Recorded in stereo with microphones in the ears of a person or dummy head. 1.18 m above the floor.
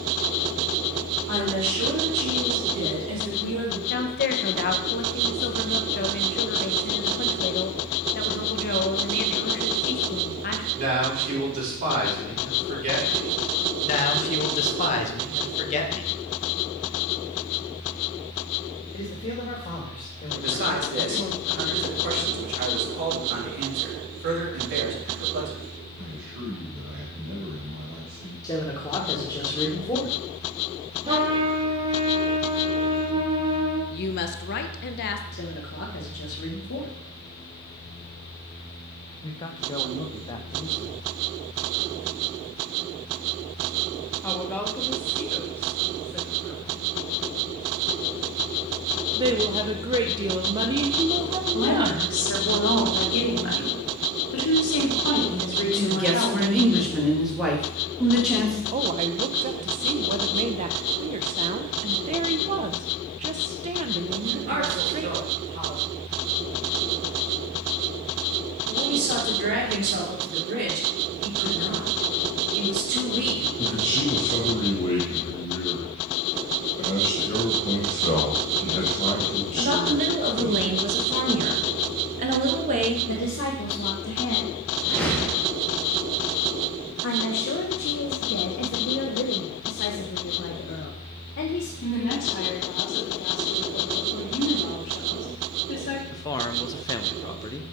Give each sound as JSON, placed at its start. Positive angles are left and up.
{"t": 1.3, "sound": "a woman speaking", "side_deg": -80, "distance_m": 3.0}
{"t": 3.9, "sound": "a woman speaking", "side_deg": 45, "distance_m": 1.0}
{"t": 10.7, "sound": "a man speaking", "side_deg": -45, "distance_m": 4.5}
{"t": 13.8, "sound": "a man speaking", "side_deg": 40, "distance_m": 1.2}
{"t": 18.9, "sound": "a man speaking", "side_deg": 40, "distance_m": 1.9}
{"t": 20.3, "sound": "a man speaking", "side_deg": -60, "distance_m": 3.0}
{"t": 26.0, "sound": "a man speaking", "side_deg": -70, "distance_m": 2.5}
{"t": 28.4, "sound": "a man speaking", "side_deg": 20, "distance_m": 1.4}
{"t": 31.0, "sound": "a trumpet", "side_deg": -25, "distance_m": 1.6}
{"t": 33.9, "sound": "a woman speaking", "side_deg": 65, "distance_m": 0.7}
{"t": 35.3, "sound": "a man speaking", "side_deg": 65, "distance_m": 1.6}
{"t": 39.2, "sound": "a man speaking", "side_deg": 20, "distance_m": 0.8}
{"t": 44.2, "sound": "a woman speaking", "side_deg": 15, "distance_m": 1.4}
{"t": 49.2, "sound": "a woman speaking", "side_deg": -20, "distance_m": 0.5}
{"t": 51.5, "sound": "a woman speaking", "side_deg": 70, "distance_m": 1.9}
{"t": 55.6, "sound": "a woman speaking", "side_deg": 0, "distance_m": 1.5}
{"t": 58.7, "sound": "a woman speaking", "side_deg": -35, "distance_m": 0.5}
{"t": 64.2, "sound": "a man speaking", "side_deg": -60, "distance_m": 3.0}
{"t": 68.7, "sound": "a woman speaking", "side_deg": -55, "distance_m": 3.5}
{"t": 73.6, "sound": "a man speaking", "side_deg": 30, "distance_m": 1.8}
{"t": 79.6, "sound": "a woman speaking", "side_deg": -40, "distance_m": 1.6}
{"t": 83.1, "sound": "a woman speaking", "side_deg": 60, "distance_m": 1.4}
{"t": 84.8, "sound": "a whoosh", "side_deg": 10, "distance_m": 2.0}
{"t": 87.0, "sound": "a woman speaking", "side_deg": 55, "distance_m": 0.7}
{"t": 91.8, "sound": "a woman speaking", "side_deg": 60, "distance_m": 2.5}
{"t": 96.1, "sound": "a man speaking", "side_deg": 25, "distance_m": 0.6}